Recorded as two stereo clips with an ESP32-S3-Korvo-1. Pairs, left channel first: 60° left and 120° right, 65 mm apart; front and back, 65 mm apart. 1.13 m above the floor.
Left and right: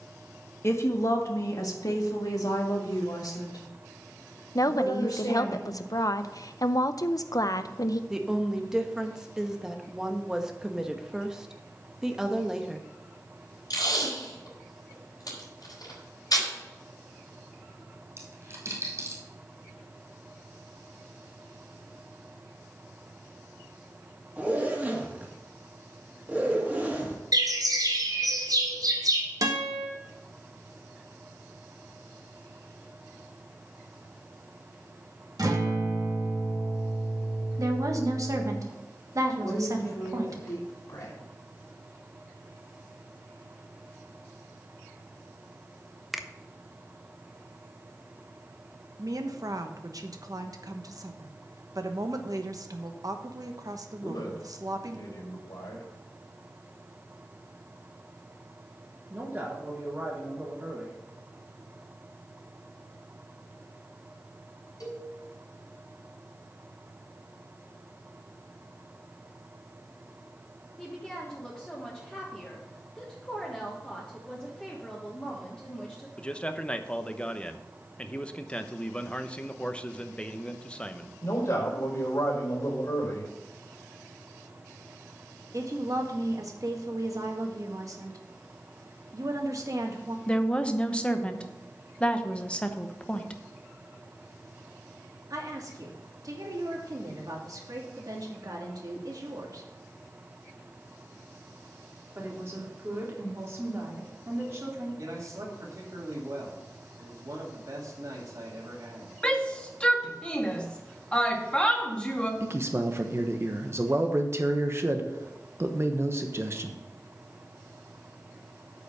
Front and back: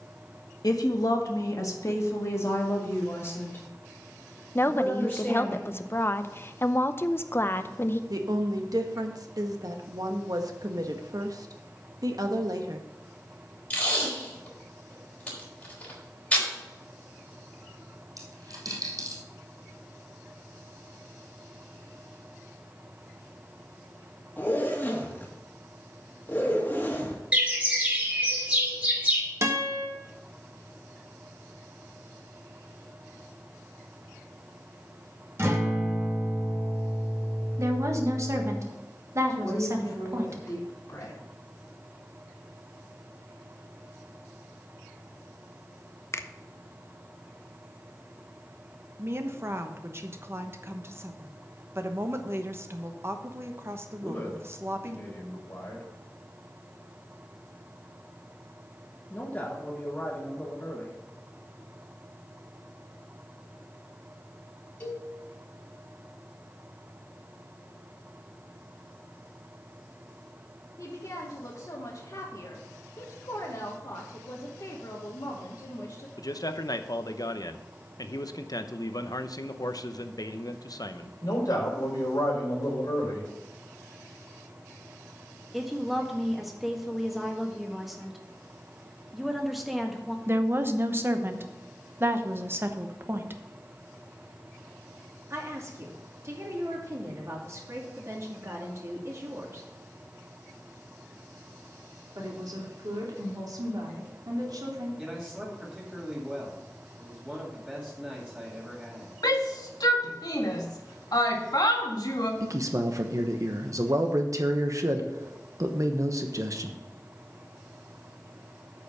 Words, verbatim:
If you loved me as faithfully as I love you, Iceland. Nobody who could help it was abroad, and Walter was glad when he... The only difference is that one was committed first, the other later. There was no servant. That was a central point. Mian frowned when she declined to come to supper, but a moment later stumbled awkwardly across the room with a sloppy... No doubt we'll be arriving a little early. He began to look so much happier that Coronel thought it was a favorable moment in which to... Just after nightfall they got in, and he was content to leave unharnessing the horses and baiting them to Simon. No doubt we'll be arriving a little early. If you loved me as faithfully as I love you, Iceland, you would understand why... There was no servant. That was a settled point. I ask you, to hear your opinion about the scrape the bench had got into is yours. But it was a good and wholesome diet, and the children... Yet I slept particularly well. It was one of the best nights I ever had. Mister Penis, I found you a... Mickey smiled from ear to ear, as a well-bred terrier should, but made no suggestion.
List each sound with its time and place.
0.6 s a woman speaking: 15° left, 1.3 m; by 5.5 s 60° left, 3.5 m
4.5 s a woman speaking: 50° left, 0.5 m
8.1 s a woman speaking: 155° left, 1.1 m
13.7 s tape being pulled: 65° left, 4.5 m
18.2 s a dropped coin: 165° right, 3 m
24.4 s a zipper: 60° right, 1.8 m
27.3 s a bird: 115° right, 3 m
29.4 s a guitar: 140° right, 1.6 m
35.4 s a guitar: 135° right, 2 m
37.6 s a woman speaking: 145° right, 1.6 m
39.4 s a woman speaking: 40° left, 3.5 m
46.1 s a finger snap: 30° right, 0.6 m
49.0 s a woman speaking: 135° right, 1.0 m
54.0 s a man speaking: 55° left, 4 m
59.1 s a man speaking: 65° right, 1.5 m
64.8 s a cowbell: 65° left, 4 m
70.8 s a woman speaking: 15° right, 1.4 m
76.2 s a man speaking: 15° right, 0.7 m
81.2 s a man speaking: 20° left, 4.5 m
85.5 s a woman speaking: 95° right, 1.4 m
90.3 s a woman speaking: 130° left, 0.9 m
95.3 s a woman speaking: 140° right, 2.5 m
102.2 s a woman speaking: 170° right, 3 m
105.0 s a man speaking: 110° right, 2 m
109.2 s a shout: 15° right, 1.7 m
112.4 s a man speaking: 160° right, 1.1 m